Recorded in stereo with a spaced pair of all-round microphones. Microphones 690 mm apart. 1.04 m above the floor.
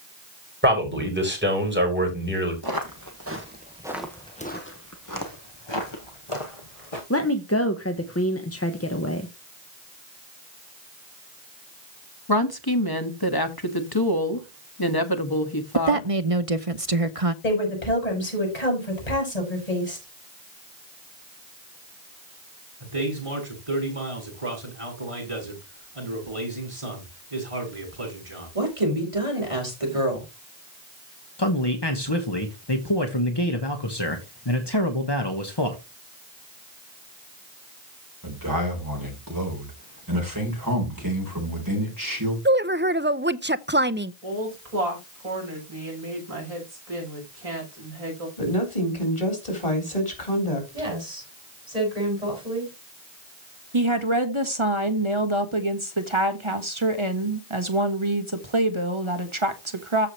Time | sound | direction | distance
0.6 | a man speaking | 15° right (ahead or behind) | 4 m
2.6 | footsteps | 35° right (ahead or behind) | 2.5 m
7.1 | a woman speaking | 20° left (ahead or behind) | 1.0 m
12.3 | a woman speaking | 30° left (ahead or behind) | 1.5 m
15.8 | a woman speaking | 55° right (ahead or behind) | 0.6 m
17.4 | a woman speaking | 65° left (ahead or behind) | 5 m
22.8 | a man speaking | 45° right (ahead or behind) | 7.5 m
28.6 | a woman speaking | 50° right (ahead or behind) | 5 m
31.4 | a man speaking | 35° left (ahead or behind) | 1.3 m
38.2 | a man speaking | 30° right (ahead or behind) | 4 m
42.5 | a woman speaking | 20° right (ahead or behind) | 0.5 m
44.2 | a woman speaking | 55° right (ahead or behind) | 7 m
48.4 | a woman speaking | 65° left (ahead or behind) | 4 m
50.7 | a woman speaking | 65° right (ahead or behind) | 7.5 m
53.7 | a woman speaking | 45° right (ahead or behind) | 1.6 m